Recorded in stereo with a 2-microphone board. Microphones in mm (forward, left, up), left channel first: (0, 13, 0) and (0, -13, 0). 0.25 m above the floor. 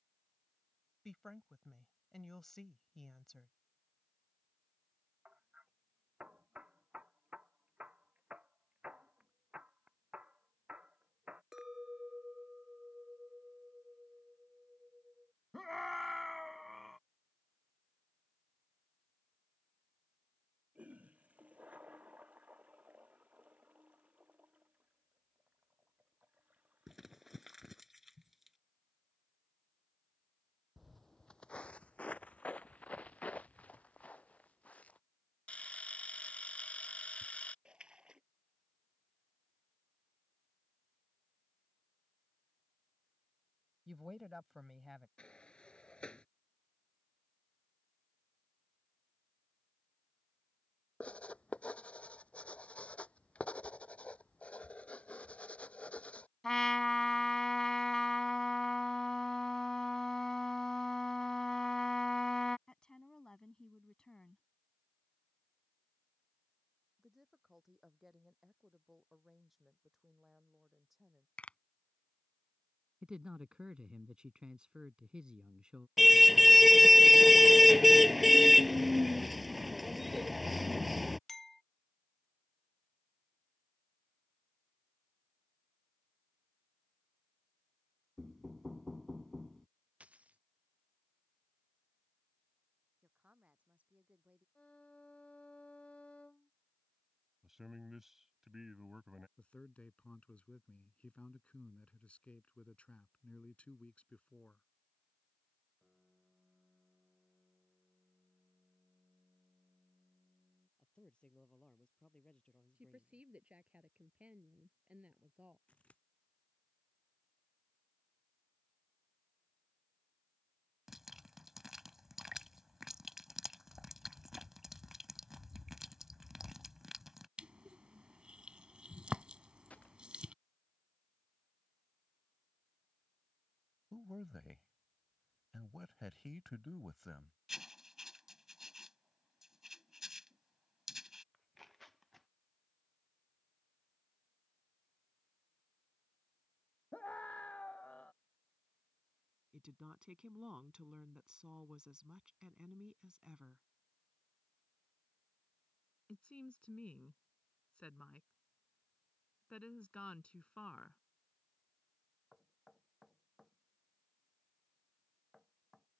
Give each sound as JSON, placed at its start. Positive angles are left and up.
{"t": 1.1, "sound": "a woman speaking", "side_deg": 15}
{"t": 5.2, "sound": "hammering", "side_deg": -55}
{"t": 11.5, "sound": "a clink", "side_deg": -20}
{"t": 15.5, "sound": "a scream", "side_deg": 0}
{"t": 20.8, "sound": "a toilet flushing", "side_deg": -85}
{"t": 26.9, "sound": "crumpling", "side_deg": -10}
{"t": 30.8, "sound": "footsteps", "side_deg": -5}
{"t": 35.5, "sound": "a camera shutter", "side_deg": 70}
{"t": 37.6, "sound": "a splash", "side_deg": -40}
{"t": 43.9, "sound": "a man speaking", "side_deg": -5}
{"t": 45.2, "sound": "a sliding door", "side_deg": 45}
{"t": 51.0, "sound": "writing", "side_deg": 70}
{"t": 56.4, "sound": "a trumpet", "side_deg": 25}
{"t": 62.7, "sound": "a woman speaking", "side_deg": 35}
{"t": 67.0, "sound": "a woman speaking", "side_deg": -10}
{"t": 71.4, "sound": "a pop", "side_deg": 60}
{"t": 73.0, "sound": "a man speaking", "side_deg": -35}
{"t": 76.0, "sound": "a car horn", "side_deg": -5}
{"t": 81.3, "sound": "a clink", "side_deg": 10}
{"t": 88.2, "sound": "knocking", "side_deg": 15}
{"t": 90.0, "sound": "a dropped coin", "side_deg": -65}
{"t": 93.0, "sound": "a woman speaking", "side_deg": -75}
{"t": 94.5, "sound": "a violin", "side_deg": 60}
{"t": 97.4, "sound": "a man speaking", "side_deg": -15}
{"t": 99.4, "sound": "a man speaking", "side_deg": 60}
{"t": 105.8, "sound": "a piano", "side_deg": 0}
{"t": 110.8, "sound": "a man speaking", "side_deg": 50}
{"t": 112.8, "sound": "a woman speaking", "side_deg": -55}
{"t": 115.7, "sound": "scissors", "side_deg": 65}
{"t": 120.9, "sound": "dripping", "side_deg": -15}
{"t": 127.4, "sound": "crushing", "side_deg": -50}
{"t": 129.7, "sound": "a gunshot", "side_deg": 75}
{"t": 133.9, "sound": "a man speaking", "side_deg": -5}
{"t": 137.5, "sound": "writing", "side_deg": -20}
{"t": 141.3, "sound": "tearing paper", "side_deg": 0}
{"t": 146.9, "sound": "a scream", "side_deg": 70}
{"t": 149.5, "sound": "a woman speaking", "side_deg": -40}
{"t": 156.1, "sound": "a woman speaking", "side_deg": 55}
{"t": 162.3, "sound": "knocking", "side_deg": 0}